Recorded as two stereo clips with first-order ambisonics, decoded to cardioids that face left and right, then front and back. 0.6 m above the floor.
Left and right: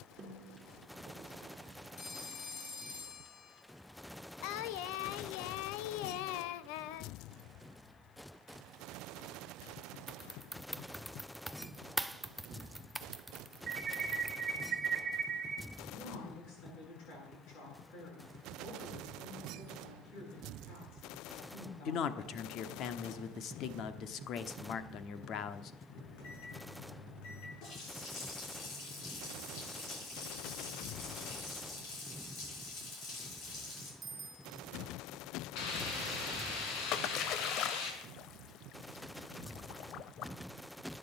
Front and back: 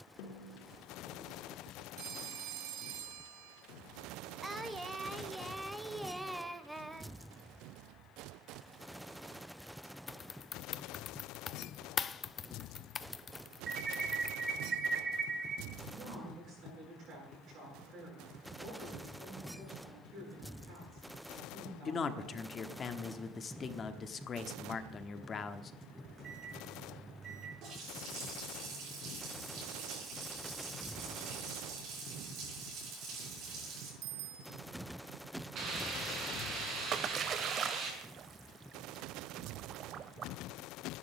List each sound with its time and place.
0.2 s a snare drum: 15° right, 3 m
2.0 s a phone ringing: 150° left, 3.5 m
4.4 s singing: 95° left, 0.7 m
10.1 s typing on a keyboard: 10° right, 0.6 m
13.7 s an alarm: 120° right, 1.8 m
15.9 s a woman speaking: 130° left, 10 m
21.9 s a man speaking: 55° left, 1.1 m
25.9 s a microwave: 115° left, 6 m
27.6 s a running tap: 135° left, 8.5 m
34.0 s a bicycle bell: 155° right, 3 m
35.5 s a hiss: 120° left, 4 m
36.9 s a splash: 125° left, 0.5 m